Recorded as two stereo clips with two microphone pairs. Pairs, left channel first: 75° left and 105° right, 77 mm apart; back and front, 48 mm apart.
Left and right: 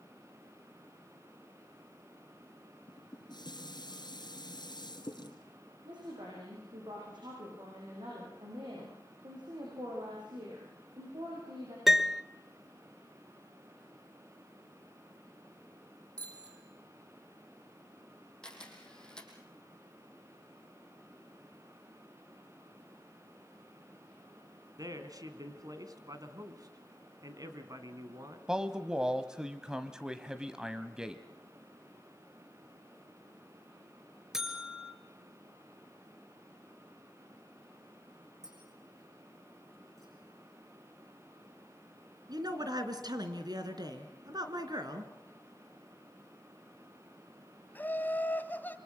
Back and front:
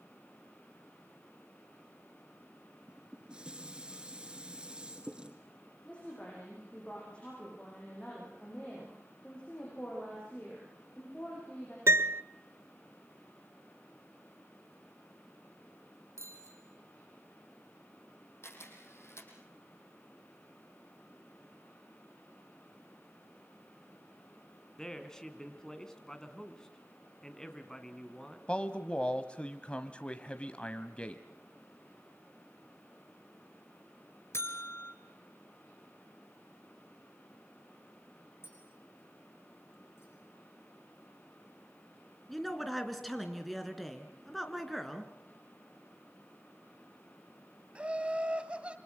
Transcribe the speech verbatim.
Missus Brennan, who bought the chocolate one and another from mail from Singapore last year, informed me that there she had been placed by the host, and everybody knew why. Follow the wall till you come to a heavy iron gate. You know what I was telling you the other day about my girl?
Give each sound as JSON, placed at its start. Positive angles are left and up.
{"t": 2.9, "sound": "dishes clattering", "azimuth_deg": 70, "distance_m": 2.5}
{"t": 5.8, "sound": "a woman speaking", "azimuth_deg": -115, "distance_m": 8.5}
{"t": 11.9, "sound": "a piano", "azimuth_deg": -20, "distance_m": 0.6}
{"t": 16.2, "sound": "a bicycle bell", "azimuth_deg": 0, "distance_m": 6.5}
{"t": 18.4, "sound": "a camera shutter", "azimuth_deg": 155, "distance_m": 4.5}
{"t": 24.8, "sound": "a man speaking", "azimuth_deg": -105, "distance_m": 2.0}
{"t": 28.5, "sound": "a man speaking", "azimuth_deg": -170, "distance_m": 1.0}
{"t": 34.3, "sound": "a buzzer", "azimuth_deg": 170, "distance_m": 2.0}
{"t": 38.4, "sound": "tapping", "azimuth_deg": -150, "distance_m": 6.5}
{"t": 42.3, "sound": "a woman speaking", "azimuth_deg": -90, "distance_m": 2.5}
{"t": 47.8, "sound": "laughter", "azimuth_deg": 35, "distance_m": 1.8}